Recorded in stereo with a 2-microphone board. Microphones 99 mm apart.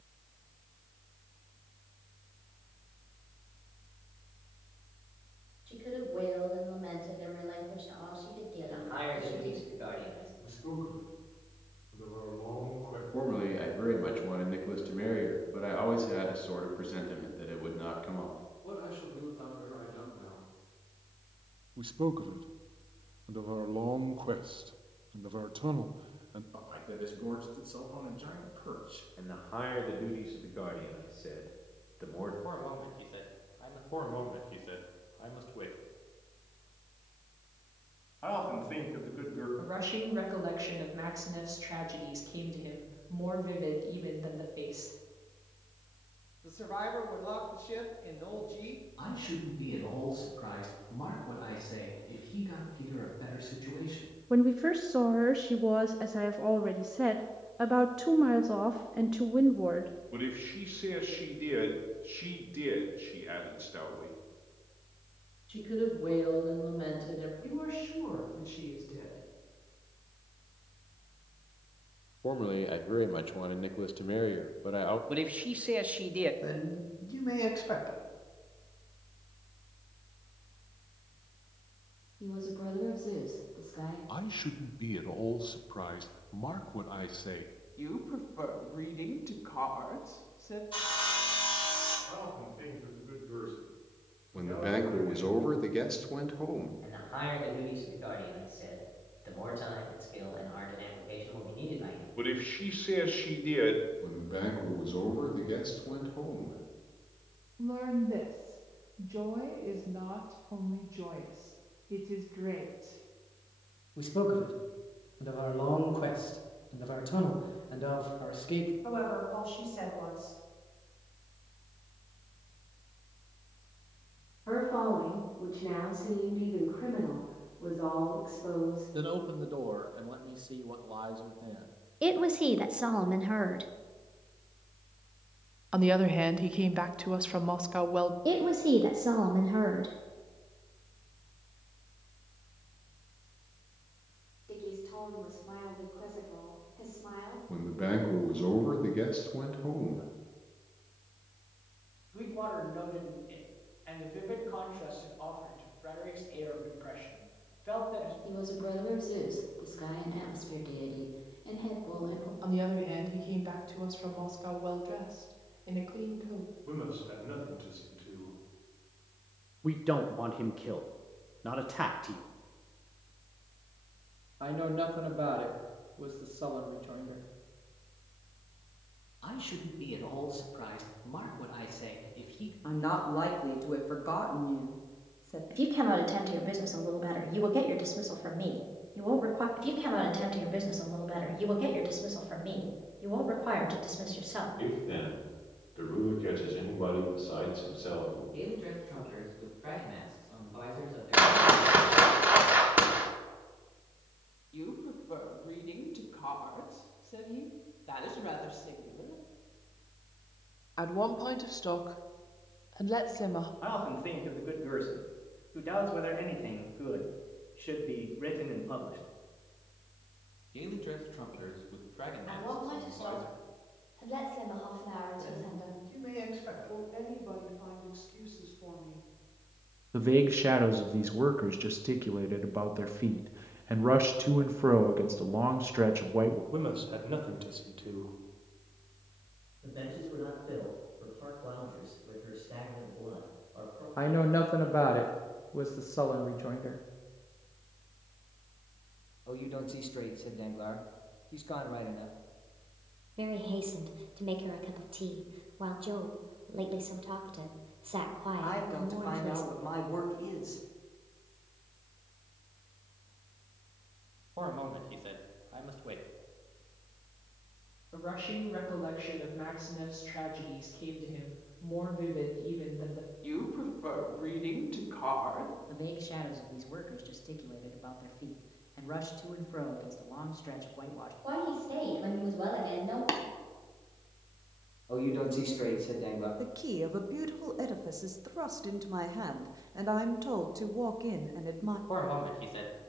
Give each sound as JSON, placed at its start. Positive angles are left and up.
{"t": 5.7, "sound": "a woman speaking", "side_deg": -15, "distance_m": 5.0}
{"t": 8.6, "sound": "a man speaking", "side_deg": -25, "distance_m": 5.0}
{"t": 10.4, "sound": "a man speaking", "side_deg": 80, "distance_m": 4.0}
{"t": 13.1, "sound": "a man speaking", "side_deg": 15, "distance_m": 2.0}
{"t": 18.6, "sound": "a man speaking", "side_deg": 75, "distance_m": 3.0}
{"t": 21.8, "sound": "a man speaking", "side_deg": -60, "distance_m": 0.5}
{"t": 26.5, "sound": "a man speaking", "side_deg": -65, "distance_m": 2.0}
{"t": 29.2, "sound": "a man speaking", "side_deg": 10, "distance_m": 1.2}
{"t": 32.4, "sound": "a man speaking", "side_deg": 60, "distance_m": 1.8}
{"t": 33.9, "sound": "a man speaking", "side_deg": 80, "distance_m": 1.3}
{"t": 38.2, "sound": "a man speaking", "side_deg": 25, "distance_m": 2.5}
{"t": 39.6, "sound": "a woman speaking", "side_deg": -35, "distance_m": 1.8}
{"t": 46.4, "sound": "a woman speaking", "side_deg": 25, "distance_m": 1.9}
{"t": 49.0, "sound": "a man speaking", "side_deg": 45, "distance_m": 2.0}
{"t": 54.3, "sound": "a woman speaking", "side_deg": -5, "distance_m": 0.5}
{"t": 60.1, "sound": "a man speaking", "side_deg": -20, "distance_m": 1.7}
{"t": 65.5, "sound": "a woman speaking", "side_deg": 70, "distance_m": 5.0}
{"t": 67.4, "sound": "a woman speaking", "side_deg": 35, "distance_m": 4.0}
{"t": 72.2, "sound": "a man speaking", "side_deg": 70, "distance_m": 0.6}
{"t": 75.1, "sound": "a man speaking", "side_deg": -15, "distance_m": 0.7}
{"t": 76.4, "sound": "a man speaking", "side_deg": 40, "distance_m": 1.5}
{"t": 82.2, "sound": "a woman speaking", "side_deg": 50, "distance_m": 1.7}
{"t": 84.1, "sound": "a man speaking", "side_deg": 50, "distance_m": 0.7}
{"t": 87.8, "sound": "a woman speaking", "side_deg": 30, "distance_m": 1.2}
{"t": 90.7, "sound": "sawing", "side_deg": 60, "distance_m": 1.7}
{"t": 92.1, "sound": "a man speaking", "side_deg": -30, "distance_m": 5.0}
{"t": 94.3, "sound": "a man speaking", "side_deg": 5, "distance_m": 1.0}
{"t": 96.8, "sound": "a man speaking", "side_deg": 20, "distance_m": 4.0}
{"t": 102.2, "sound": "a man speaking", "side_deg": 15, "distance_m": 1.4}
{"t": 104.0, "sound": "a man speaking", "side_deg": 55, "distance_m": 1.7}
{"t": 107.6, "sound": "a woman speaking", "side_deg": -35, "distance_m": 1.0}
{"t": 114.0, "sound": "a man speaking", "side_deg": 65, "distance_m": 1.5}
{"t": 118.8, "sound": "a woman speaking", "side_deg": 70, "distance_m": 4.5}
{"t": 124.5, "sound": "a woman speaking", "side_deg": 40, "distance_m": 2.5}
{"t": 128.9, "sound": "a man speaking", "side_deg": -55, "distance_m": 0.8}
{"t": 132.0, "sound": "a woman speaking", "side_deg": -10, "distance_m": 0.7}
{"t": 135.7, "sound": "a woman speaking", "side_deg": -10, "distance_m": 0.6}
{"t": 138.2, "sound": "a woman speaking", "side_deg": -40, "distance_m": 0.6}
{"t": 144.5, "sound": "a woman speaking", "side_deg": 25, "distance_m": 3.5}
{"t": 147.5, "sound": "a man speaking", "side_deg": 10, "distance_m": 1.0}
{"t": 152.1, "sound": "a man speaking", "side_deg": 15, "distance_m": 3.5}
{"t": 158.2, "sound": "a woman speaking", "side_deg": 55, "distance_m": 2.5}
{"t": 162.4, "sound": "a woman speaking", "side_deg": -45, "distance_m": 2.5}
{"t": 166.7, "sound": "a man speaking", "side_deg": -25, "distance_m": 5.0}
{"t": 169.6, "sound": "a man speaking", "side_deg": -5, "distance_m": 0.6}
{"t": 174.4, "sound": "a woman speaking", "side_deg": -65, "distance_m": 1.0}
{"t": 179.2, "sound": "a man speaking", "side_deg": 70, "distance_m": 1.8}
{"t": 182.6, "sound": "a woman speaking", "side_deg": 35, "distance_m": 1.2}
{"t": 185.5, "sound": "a woman speaking", "side_deg": -30, "distance_m": 1.9}
{"t": 189.6, "sound": "a woman speaking", "side_deg": -10, "distance_m": 2.5}
{"t": 194.6, "sound": "a man speaking", "side_deg": 70, "distance_m": 3.5}
{"t": 198.3, "sound": "a man speaking", "side_deg": 0, "distance_m": 3.5}
{"t": 201.1, "sound": "a whoosh", "side_deg": -20, "distance_m": 1.1}
{"t": 204.5, "sound": "a woman speaking", "side_deg": 85, "distance_m": 1.7}
{"t": 210.8, "sound": "a woman speaking", "side_deg": 40, "distance_m": 0.6}
{"t": 213.6, "sound": "a man speaking", "side_deg": 20, "distance_m": 2.0}
{"t": 220.5, "sound": "a man speaking", "side_deg": 80, "distance_m": 1.5}
{"t": 222.3, "sound": "a woman speaking", "side_deg": 85, "distance_m": 3.5}
{"t": 225.2, "sound": "a man speaking", "side_deg": 70, "distance_m": 4.0}
{"t": 226.7, "sound": "a woman speaking", "side_deg": 15, "distance_m": 3.0}
{"t": 229.9, "sound": "a man speaking", "side_deg": -25, "distance_m": 0.5}
{"t": 236.5, "sound": "a man speaking", "side_deg": -60, "distance_m": 1.2}
{"t": 239.6, "sound": "a man speaking", "side_deg": -40, "distance_m": 4.5}
{"t": 244.0, "sound": "a woman speaking", "side_deg": 30, "distance_m": 0.6}
{"t": 249.3, "sound": "a man speaking", "side_deg": 60, "distance_m": 1.1}
{"t": 253.2, "sound": "a woman speaking", "side_deg": -65, "distance_m": 1.3}
{"t": 258.4, "sound": "a man speaking", "side_deg": 30, "distance_m": 1.9}
{"t": 264.4, "sound": "a man speaking", "side_deg": -80, "distance_m": 1.3}
{"t": 267.9, "sound": "a woman speaking", "side_deg": 50, "distance_m": 2.5}
{"t": 273.2, "sound": "a woman speaking", "side_deg": 15, "distance_m": 2.5}
{"t": 275.7, "sound": "a man speaking", "side_deg": 35, "distance_m": 1.4}
{"t": 281.2, "sound": "a woman speaking", "side_deg": -40, "distance_m": 5.0}
{"t": 283.1, "sound": "tapping", "side_deg": 30, "distance_m": 0.9}
{"t": 284.9, "sound": "a man speaking", "side_deg": 70, "distance_m": 2.5}
{"t": 286.4, "sound": "a woman speaking", "side_deg": -40, "distance_m": 0.9}
{"t": 291.9, "sound": "a man speaking", "side_deg": 70, "distance_m": 1.7}